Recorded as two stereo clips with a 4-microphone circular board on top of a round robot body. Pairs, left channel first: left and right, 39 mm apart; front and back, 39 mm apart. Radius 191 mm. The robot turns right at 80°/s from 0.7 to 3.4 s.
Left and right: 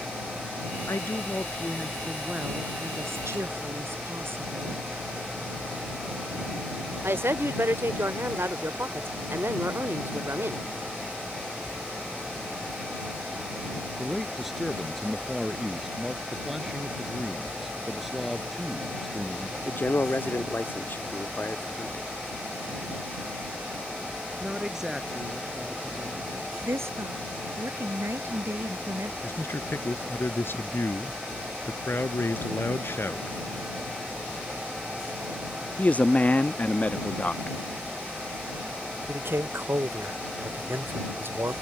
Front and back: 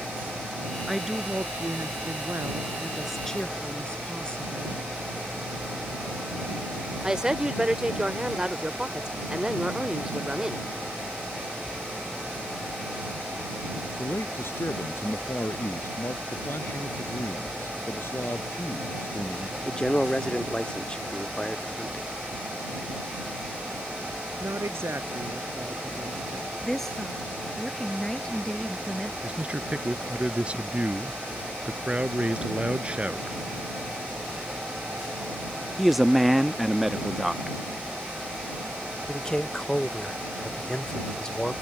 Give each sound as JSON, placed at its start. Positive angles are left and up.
{"t": 0.9, "sound": "a woman speaking", "azimuth_deg": 90}
{"t": 7.0, "sound": "a woman speaking", "azimuth_deg": -105}
{"t": 14.0, "sound": "a man speaking", "azimuth_deg": 0}
{"t": 19.6, "sound": "a man speaking", "azimuth_deg": 65}
{"t": 24.4, "sound": "a woman speaking", "azimuth_deg": -170}
{"t": 26.6, "sound": "a woman speaking", "azimuth_deg": -80}
{"t": 29.2, "sound": "a man speaking", "azimuth_deg": 120}
{"t": 35.8, "sound": "a man speaking", "azimuth_deg": 95}
{"t": 39.1, "sound": "a man speaking", "azimuth_deg": -70}